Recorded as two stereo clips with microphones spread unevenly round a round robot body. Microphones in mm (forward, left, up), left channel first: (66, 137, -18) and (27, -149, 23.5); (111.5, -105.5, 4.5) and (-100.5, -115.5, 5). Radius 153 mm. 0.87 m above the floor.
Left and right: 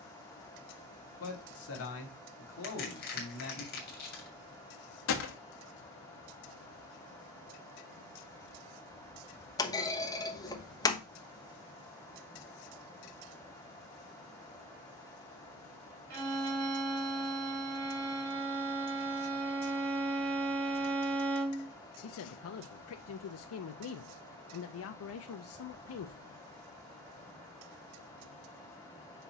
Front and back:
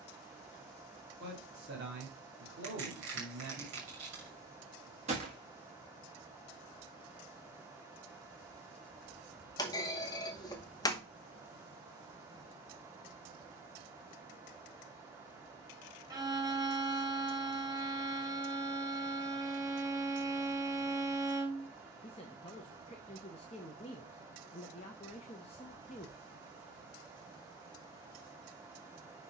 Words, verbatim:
But, said I, clothes from Nabby. Into the skin with needles, and that the operation was somewhat painful.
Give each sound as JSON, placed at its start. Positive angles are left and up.
{"t": 1.2, "sound": "a man speaking", "azimuth_deg": 125, "distance_m": 1.9}
{"t": 2.6, "sound": "a crack", "azimuth_deg": 140, "distance_m": 2.0}
{"t": 5.1, "sound": "a gunshot", "azimuth_deg": 120, "distance_m": 1.4}
{"t": 9.6, "sound": "a clunk", "azimuth_deg": 50, "distance_m": 0.9}
{"t": 16.1, "sound": "a violin", "azimuth_deg": -105, "distance_m": 2.0}
{"t": 22.0, "sound": "a man speaking", "azimuth_deg": 65, "distance_m": 0.5}